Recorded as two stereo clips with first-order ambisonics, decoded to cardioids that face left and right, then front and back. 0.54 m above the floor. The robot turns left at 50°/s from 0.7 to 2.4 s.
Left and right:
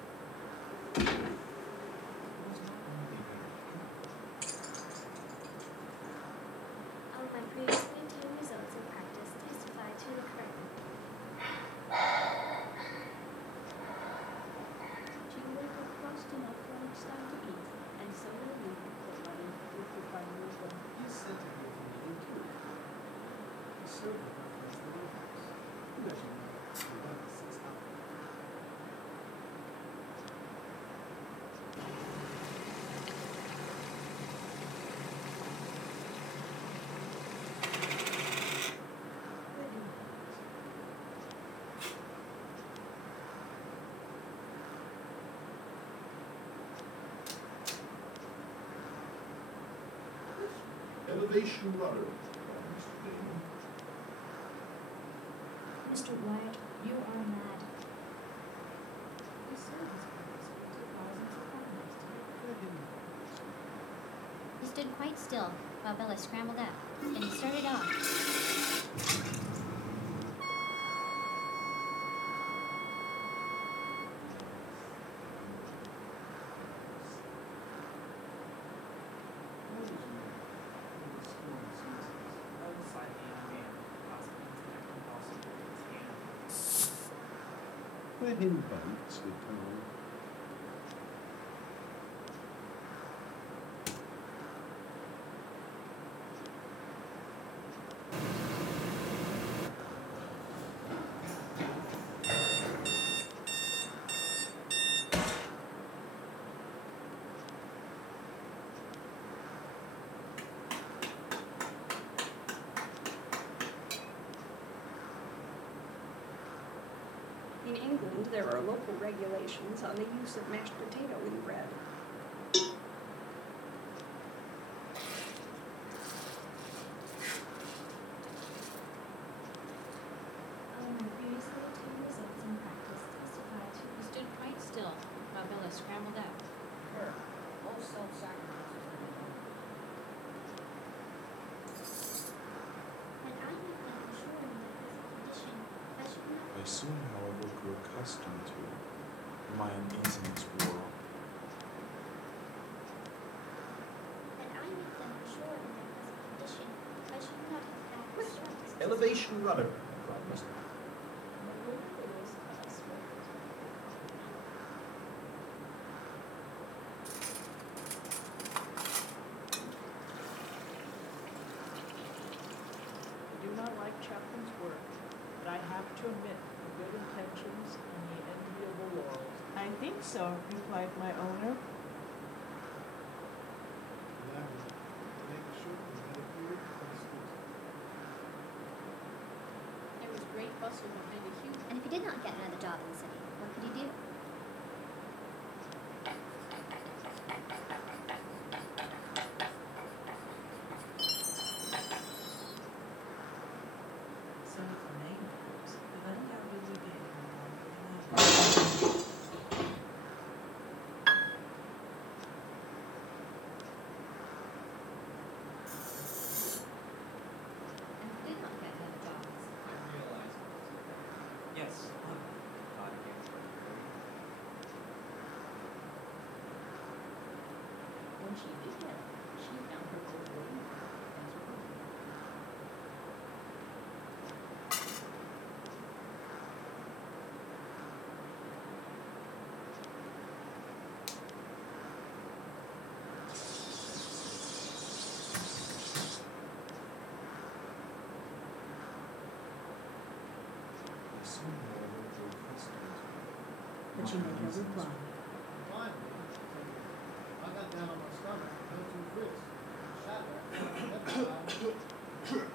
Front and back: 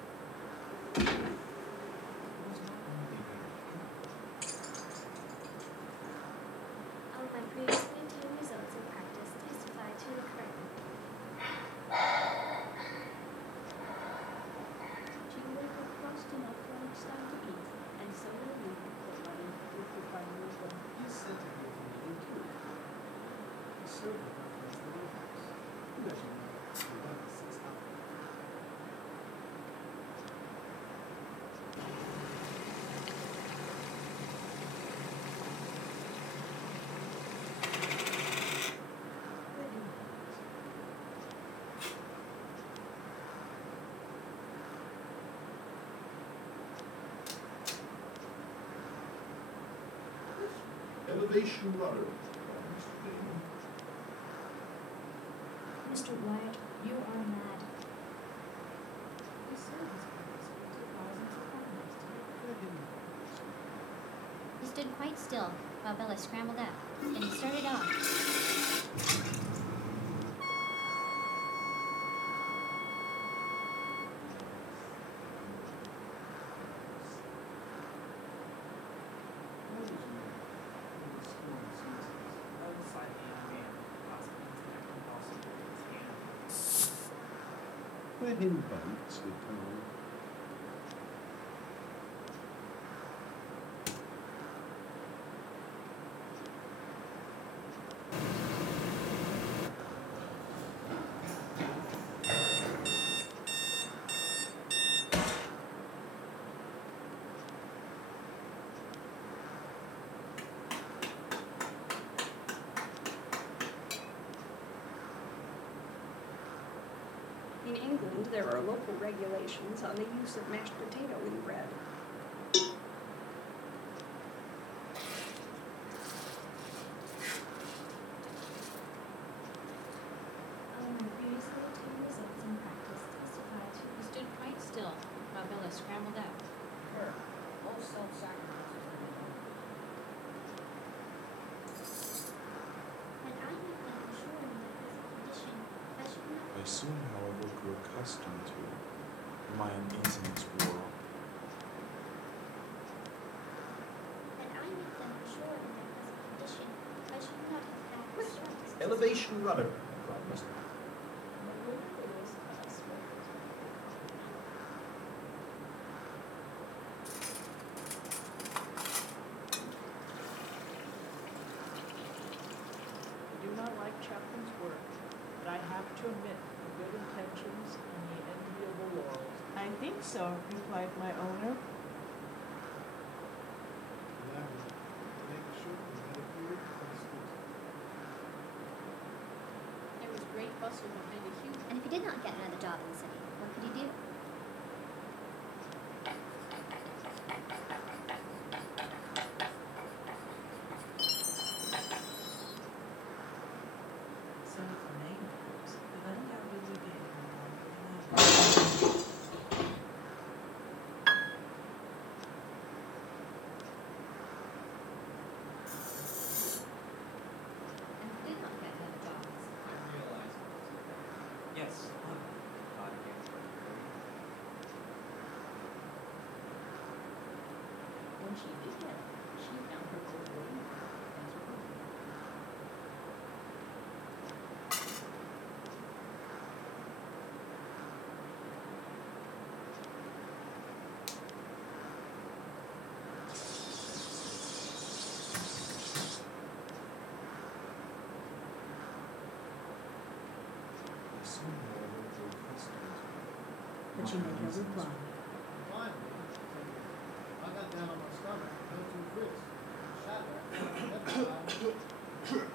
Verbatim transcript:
My previously obtained results in practice testify to the correct. She woke up fast enough when it's time to eat, and so will you, said Mary, with refining wisdom. You said to go from eating too. The servant referenced the lighthouse. Who does you know the one that sits up? Elevation rudder, Mister Damon. Mister Wyatt, you are mad. The service members went to thousands of families to get good information. He stood quite still while Bella scrambled up, and he started off. When in boats with Carl. In England, there are local regulations on the use of mashed potato in bread. Um, previously obtained results in practice testify to. He stood quite still while Bella scrambled up. Her, most self-sacrifice. And I would like to assure him that his condition, I should not. I soon, however, grew accustomed to it, and my uneasiness wore off. And I make them assure in their present condition, I should not have had the strength. Elevation rudder, cried Mister I do not like Chapman's work, but I have to admit the good intentions and the enviable laurels. I think so, replied my owner. There was great bustle behind a huge. And if he did not get another job in the city, what could he do? Yes. When she did it, she found her old lady as well. But she made no reply. Finally, I got down on my stomach, no two fits. Shot her.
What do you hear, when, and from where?
0.9 s a gunshot: 60° left, 2 m; by 1.4 s 35° left, 2 m
2.4 s a man speaking: 80° right, 3 m; by 4.1 s 85° right, 3 m
4.4 s keys jangling: 95° right, 5.5 m
7.1 s a woman speaking: 110° left, 1.3 m
10.8 s breathing: 55° right, 3 m
15.3 s a woman speaking: 45° left, 1.1 m
21.0 s a man speaking: 120° right, 3.5 m
26.7 s a thud: 5° right, 1.5 m
31.8 s boiling: 25° left, 0.5 m
37.6 s a dropped coin: 50° right, 1.2 m
39.5 s a man speaking: 100° right, 3 m
41.8 s tape being pulled: 60° right, 2.5 m
47.3 s a camera shutter: 50° right, 2 m
50.4 s a man speaking: 85° right, 6.5 m
55.9 s a woman speaking: 45° right, 1.1 m
59.5 s a woman speaking: 120° right, 4.5 m
62.4 s a man speaking: 35° left, 0.7 m
64.6 s a woman speaking: 125° left, 1.0 m
67.0 s a toilet flushing: 5° left, 1.5 m
68.9 s a splash: 35° right, 4 m
70.4 s a trumpet: 120° right, 5 m
74.2 s a man speaking: 80° right, 6 m
79.7 s a man speaking: 55° right, 3.5 m
82.6 s a woman speaking: 30° right, 2.5 m
86.5 s a whoosh: 30° left, 0.6 m
88.2 s a man speaking: 70° left, 0.8 m
93.9 s a squeak: 30° left, 0.6 m
98.1 s a hiss: 30° right, 0.8 m
99.8 s running footsteps: 170° left, 0.9 m; by 103.2 s 135° right, 2.5 m
102.2 s an alarm clock: 125° right, 1.2 m
105.1 s a gunshot: 20° right, 1.5 m
110.4 s a clap: 80° right, 4 m
113.9 s a bell: 60° right, 0.6 m
117.6 s a woman speaking: 55° right, 0.9 m
122.5 s a cowbell: straight ahead, 0.6 m
124.9 s crushing: 100° right, 5.5 m
130.7 s a woman speaking: 25° right, 3.5 m
134.0 s a woman speaking: 80° right, 1.5 m
136.8 s a man speaking: 30° right, 1.7 m
141.7 s cutlery clinking: 95° right, 1.5 m
143.2 s a woman speaking: 85° right, 4.5 m
146.5 s a man speaking: 175° right, 1.1 m
149.9 s a zipper: 10° right, 1.3 m
154.4 s a woman speaking: 35° right, 2 m
158.2 s a man speaking: 80° right, 2 m
159.5 s laughter: 125° right, 0.8 m
161.3 s a woman speaking: 35° right, 3 m
167.1 s cutlery clinking: 75° right, 0.9 m
169.5 s a toilet flushing: 35° right, 1.0 m
173.3 s a woman speaking: 135° left, 1.0 m
179.6 s a woman speaking: 60° left, 0.7 m
184.2 s a man speaking: 65° right, 1.0 m
190.0 s a woman speaking: 120° right, 1.6 m
191.7 s a woman speaking: 145° right, 0.9 m
196.1 s writing: 125° right, 3.5 m
201.0 s a chime: 5° right, 1.1 m
204.4 s a woman speaking: 110° right, 3.5 m
208.1 s breaking glass: 25° right, 2 m
211.1 s a piano: 135° right, 0.8 m
215.7 s a zipper: 35° right, 3 m
218.0 s a woman speaking: 60° right, 3.5 m
219.6 s a man speaking: 70° right, 4 m
221.5 s a man speaking: 70° right, 2.5 m
228.2 s a man speaking: 45° right, 0.9 m
234.7 s dishes clattering: 50° left, 0.9 m
241.1 s a finger snap: 45° left, 0.5 m
243.3 s a bird: 100° right, 4.5 m
245.2 s a zipper: 100° right, 5 m
251.1 s a man speaking: 120° right, 1.7 m
253.9 s a woman speaking: 80° right, 0.8 m
255.5 s a man speaking: 65° right, 2.5 m
260.5 s a cough: 145° right, 1.0 m